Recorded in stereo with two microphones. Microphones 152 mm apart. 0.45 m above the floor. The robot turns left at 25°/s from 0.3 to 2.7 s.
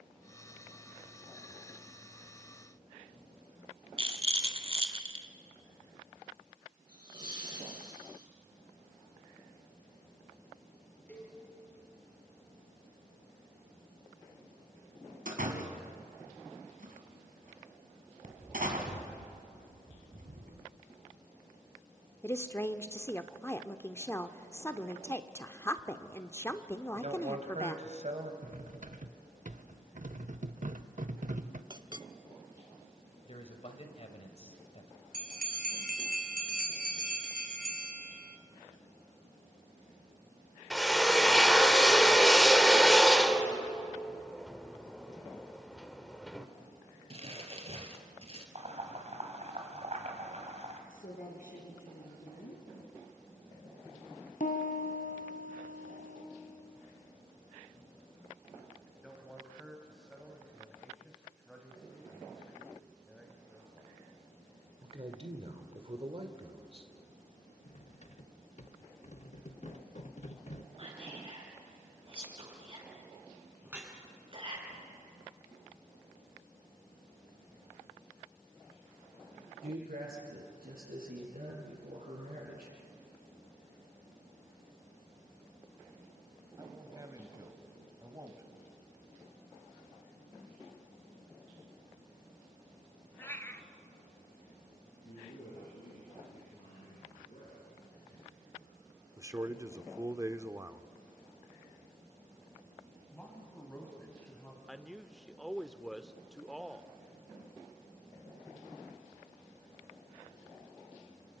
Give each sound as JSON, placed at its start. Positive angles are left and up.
{"t": 4.0, "sound": "a rattle", "side_deg": -40, "distance_m": 1.3}
{"t": 6.9, "sound": "laughter", "side_deg": -30, "distance_m": 5.5}
{"t": 11.1, "sound": "a cowbell", "side_deg": 15, "distance_m": 7.5}
{"t": 15.2, "sound": "a door slam", "side_deg": -75, "distance_m": 2.5}
{"t": 22.2, "sound": "a woman speaking", "side_deg": 20, "distance_m": 0.9}
{"t": 26.9, "sound": "a man speaking", "side_deg": -55, "distance_m": 2.5}
{"t": 28.4, "sound": "cutlery clinking", "side_deg": -60, "distance_m": 0.8}
{"t": 31.7, "sound": "a clink", "side_deg": -30, "distance_m": 0.5}
{"t": 33.2, "sound": "a man speaking", "side_deg": 45, "distance_m": 2.5}
{"t": 35.1, "sound": "a bell", "side_deg": -85, "distance_m": 1.8}
{"t": 40.7, "sound": "a drill", "side_deg": 5, "distance_m": 1.6}
{"t": 47.1, "sound": "crumpling", "side_deg": -45, "distance_m": 2.0}
{"t": 48.5, "sound": "boiling", "side_deg": -50, "distance_m": 2.5}
{"t": 50.9, "sound": "a woman speaking", "side_deg": 65, "distance_m": 5.5}
{"t": 54.4, "sound": "a piano", "side_deg": 65, "distance_m": 2.0}
{"t": 59.0, "sound": "a man speaking", "side_deg": 5, "distance_m": 2.0}
{"t": 64.8, "sound": "a man speaking", "side_deg": -40, "distance_m": 1.8}
{"t": 67.7, "sound": "cutlery clinking", "side_deg": 55, "distance_m": 0.8}
{"t": 70.8, "sound": "whispering", "side_deg": -40, "distance_m": 6.5}
{"t": 73.7, "sound": "dripping", "side_deg": -15, "distance_m": 4.5}
{"t": 79.6, "sound": "a man speaking", "side_deg": -80, "distance_m": 5.5}
{"t": 86.6, "sound": "a man speaking", "side_deg": -25, "distance_m": 2.5}
{"t": 93.2, "sound": "a cat meowing", "side_deg": 15, "distance_m": 1.5}
{"t": 95.0, "sound": "a man speaking", "side_deg": 60, "distance_m": 7.5}
{"t": 99.2, "sound": "a man speaking", "side_deg": -20, "distance_m": 0.8}
{"t": 103.1, "sound": "a man speaking", "side_deg": 10, "distance_m": 2.5}
{"t": 104.7, "sound": "a man speaking", "side_deg": 0, "distance_m": 0.8}